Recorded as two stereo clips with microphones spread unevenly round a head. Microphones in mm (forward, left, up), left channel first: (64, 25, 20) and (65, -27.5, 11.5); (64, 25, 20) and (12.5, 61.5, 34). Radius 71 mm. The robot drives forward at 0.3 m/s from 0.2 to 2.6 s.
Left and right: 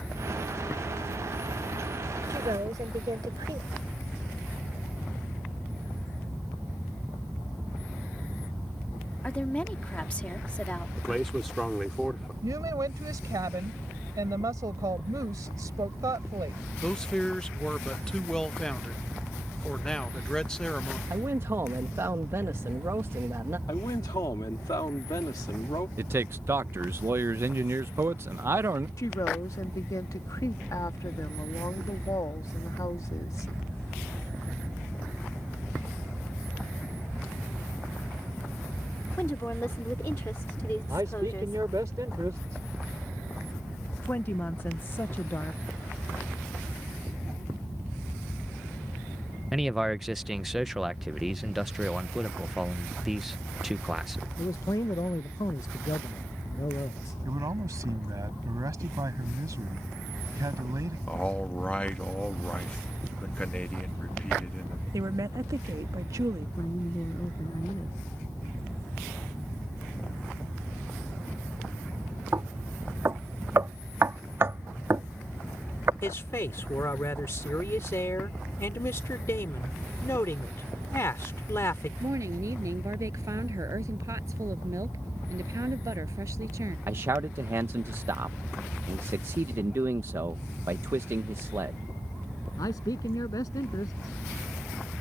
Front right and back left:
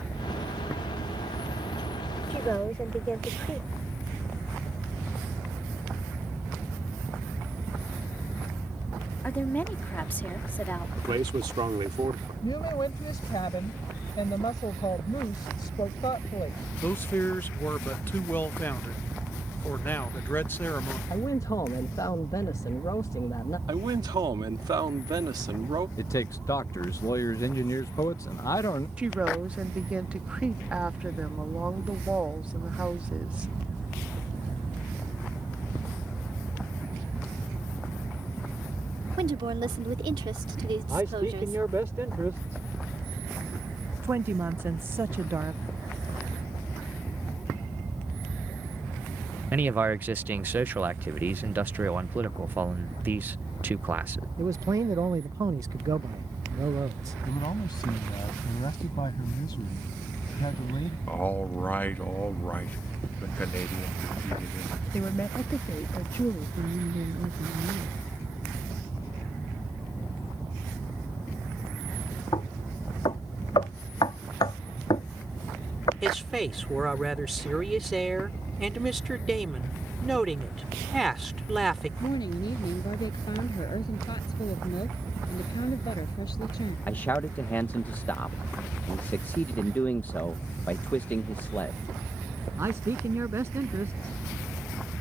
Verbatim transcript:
Okay guys, cantik-cantik tuh. Are there many crabs here? Said Al. The place was strongly fortified. Newman went to his cabin, and the mussel called Moose spoke thoughtfully. Those fears were but too well founded, for now the dread ceremony. I went home and found venison roasting that night. I went home and found venison roast. It takes doctors, lawyers, engineers, poets, and I don't. She rose and began to creep after them along the walls and the houses. Winterbourne listened with interest to these disclosures. I speak in your best interest. Twenty months in such a dark. Many of our existing social activities, industrial and political, fall in these two classes. It was plain that only the ponies could go by, no roads. It would almost seem that, arrested by her misery, she had to leave. All right, all right, the Canadian repeated it. They were met at the gate by Julie from Union Working Union. His face wore a rather serious air, and Mister Damon, noting it, asked, laughing. Morning and evening, Barbaik found her earthen pots full of milk and a pound of butter freshly churned. I shouted to Hansen to stop, and succeeded in doing so by twisting his sled. I speak in your best interest.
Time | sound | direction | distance
2.3 | a woman speaking | 115° right | ?
9.2 | a woman speaking | 25° left | ?
11.0 | a man speaking | straight behind | ?
12.4 | a woman speaking | 80° right | ?
16.8 | a man speaking | 10° left | ?
21.1 | a man speaking | 60° right | ?
23.7 | a man speaking | 130° left | ?
26.0 | a man speaking | 60° right | ?
29.0 | a woman speaking | 70° left | ?
39.2 | a woman speaking | 165° left | ?
40.9 | a man speaking | 145° right | ?
44.0 | a woman speaking | 105° left | ?
49.5 | a man speaking | 155° right | ?
54.4 | a man speaking | 110° left | ?
57.2 | a man speaking | 75° right | ?
61.1 | a man speaking | 25° left | ?
64.9 | a woman speaking | 95° right | ?
66.6 | a woman speaking | 150° left | ?
72.3 | knocking | 45° right | ?
76.0 | a man speaking | 60° left | ?
82.0 | a woman speaking | 70° right | ?
86.9 | a man speaking | 90° right | ?
92.6 | a man speaking | 100° left | ?